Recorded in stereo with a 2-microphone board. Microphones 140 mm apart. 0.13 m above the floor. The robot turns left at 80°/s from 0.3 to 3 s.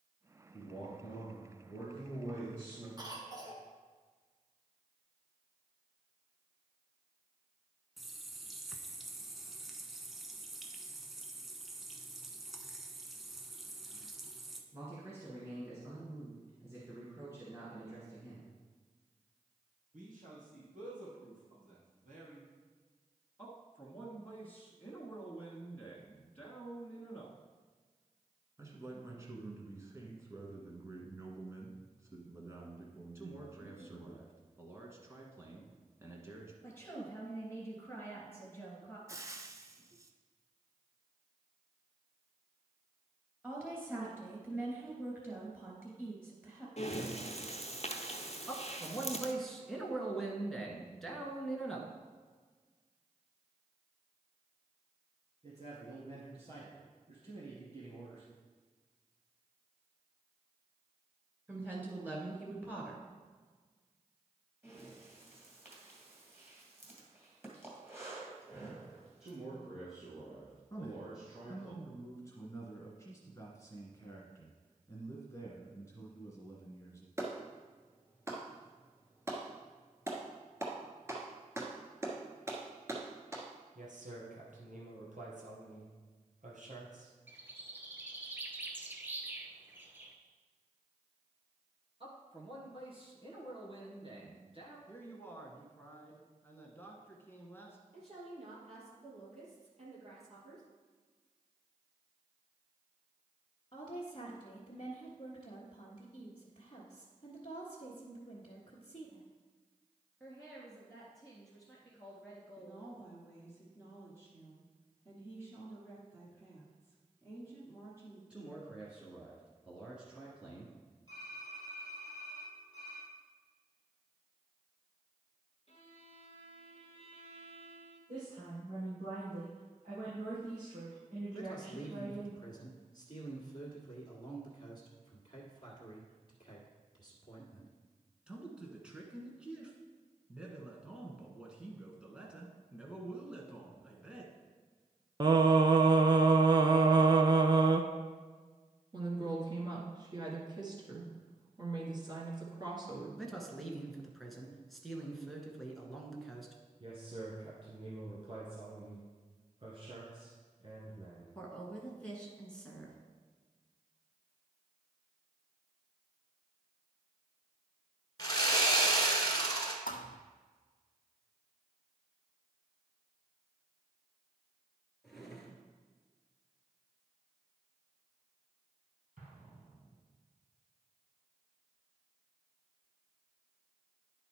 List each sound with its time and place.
0.5 s a man speaking: 140° left, 3 m; by 2.9 s 45° right, 3 m
3.0 s a cough: 30° right (ahead or behind), 1.6 m
8.0 s a running tap: centre (ahead or behind), 0.7 m
14.7 s a man speaking: 20° right (ahead or behind), 2.0 m
19.9 s a man speaking: 65° right (ahead or behind), 3 m
23.4 s a man speaking: 15° left (ahead or behind), 1.1 m
28.6 s a man speaking: 20° right (ahead or behind), 1.4 m
33.1 s a man speaking: 20° right (ahead or behind), 1.2 m
36.6 s a woman speaking: 15° left (ahead or behind), 2.0 m
39.1 s frying: 25° right (ahead or behind), 0.7 m
43.4 s a woman speaking: 15° right (ahead or behind), 2.5 m
46.8 s breathing: 50° left (ahead or behind), 0.8 m
48.5 s a man speaking: centre (ahead or behind), 1.3 m
55.4 s a man speaking: 50° right (ahead or behind), 2.5 m
61.5 s a woman speaking: 15° right (ahead or behind), 2 m
64.6 s breathing: 15° right (ahead or behind), 2 m
69.2 s a man speaking: 50° right (ahead or behind), 3.5 m
70.7 s a man speaking: 20° left (ahead or behind), 1.7 m
77.2 s a clap: 20° right (ahead or behind), 1.3 m
83.8 s a man speaking: 65° right (ahead or behind), 2.5 m
87.3 s a bird: 15° right (ahead or behind), 1.0 m
92.0 s a man speaking: 40° right (ahead or behind), 2 m
94.9 s a man speaking: 15° left (ahead or behind), 1.2 m
97.9 s a woman speaking: 50° right (ahead or behind), 3.5 m
103.7 s a woman speaking: 35° left (ahead or behind), 1.5 m
110.2 s a woman speaking: centre (ahead or behind), 1.5 m
112.6 s a woman speaking: 20° right (ahead or behind), 2 m
118.3 s a man speaking: 10° right (ahead or behind), 1.6 m
121.1 s typing on a keyboard: 30° right (ahead or behind), 3.5 m
125.7 s a violin: 45° left (ahead or behind), 1.5 m
128.1 s a woman speaking: 60° right (ahead or behind), 3 m
131.3 s a man speaking: 30° left (ahead or behind), 1.7 m
138.3 s a man speaking: 10° right (ahead or behind), 1.3 m
145.2 s singing: 30° right (ahead or behind), 0.6 m
148.9 s a woman speaking: 30° right (ahead or behind), 1.9 m
153.2 s a man speaking: centre (ahead or behind), 1.3 m
156.8 s a man speaking: 40° right (ahead or behind), 1.4 m
161.3 s a woman speaking: 5° left (ahead or behind), 1.4 m
168.2 s sawing: 30° left (ahead or behind), 1.2 m
169.9 s a thud: 85° left, 0.6 m
175.0 s a drawer: centre (ahead or behind), 1.3 m
179.2 s an explosion: 65° right (ahead or behind), 4 m